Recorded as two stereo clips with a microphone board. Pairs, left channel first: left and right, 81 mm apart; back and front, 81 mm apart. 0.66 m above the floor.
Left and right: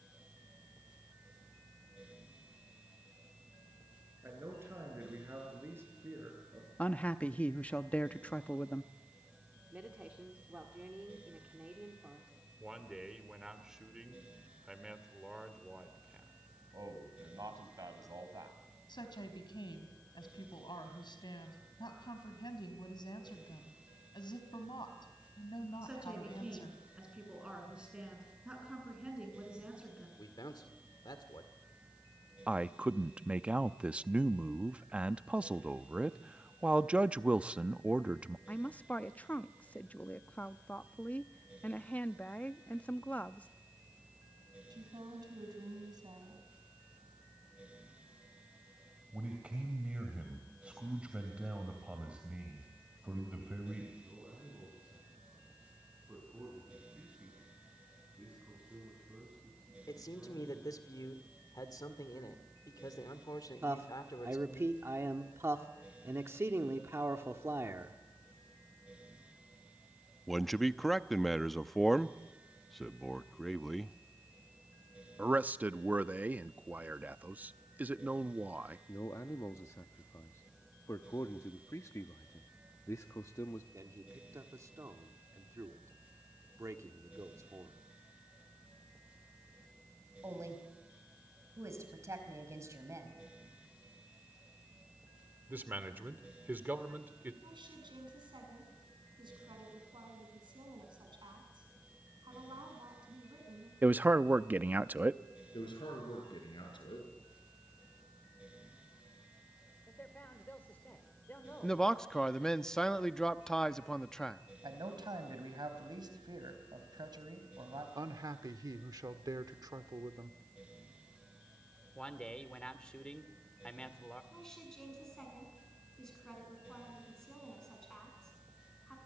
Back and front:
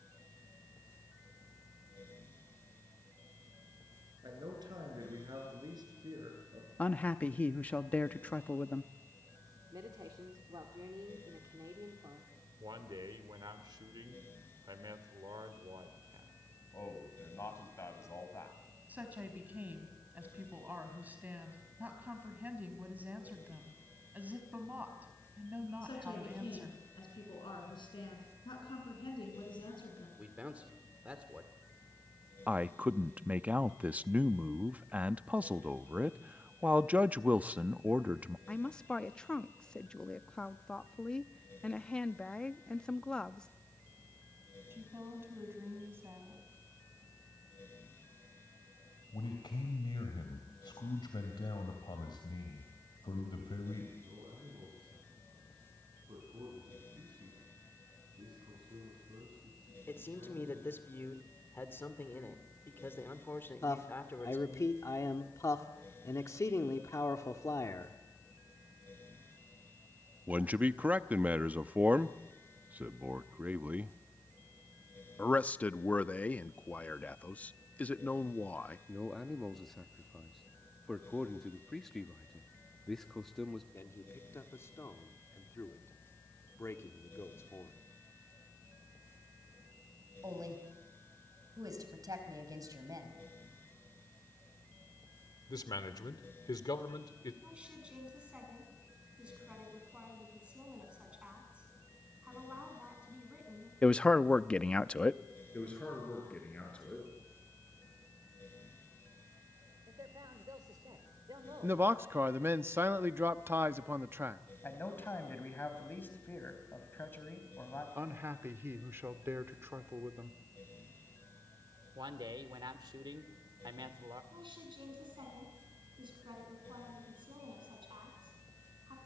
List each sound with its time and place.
4.2 s a man speaking: 30° right, 7.5 m
6.8 s a man speaking: 140° left, 0.6 m
9.7 s a woman speaking: 20° right, 2 m
12.6 s a man speaking: 10° right, 2 m
16.7 s a man speaking: 130° right, 4 m
18.9 s a woman speaking: 70° left, 4 m
25.8 s a woman speaking: 170° right, 8 m
30.2 s a man speaking: 70° left, 2.0 m
32.5 s a man speaking: 40° right, 0.5 m
38.5 s a woman speaking: 120° left, 0.6 m
44.7 s a woman speaking: 60° right, 5 m
49.1 s a man speaking: 165° right, 2.5 m
54.0 s a man speaking: 15° right, 7 m
59.9 s a man speaking: 120° left, 2 m
63.6 s a man speaking: 140° right, 1.7 m
70.3 s a man speaking: 5° left, 0.5 m
75.2 s a man speaking: 135° right, 0.5 m
78.9 s a man speaking: 95° left, 0.8 m
83.7 s a man speaking: 130° right, 1.7 m
90.2 s a woman speaking: 40° right, 4.5 m
95.5 s a man speaking: 155° right, 2.0 m
97.4 s a woman speaking: 75° right, 7.5 m
103.8 s a man speaking: 125° right, 0.5 m
105.5 s a man speaking: 105° left, 8 m
109.9 s a man speaking: 25° left, 1.9 m
111.6 s a man speaking: 15° left, 0.7 m
114.6 s a man speaking: 115° right, 4 m
118.0 s a man speaking: 55° right, 1.4 m
122.0 s a man speaking: 15° left, 2 m
124.3 s a woman speaking: 10° left, 8 m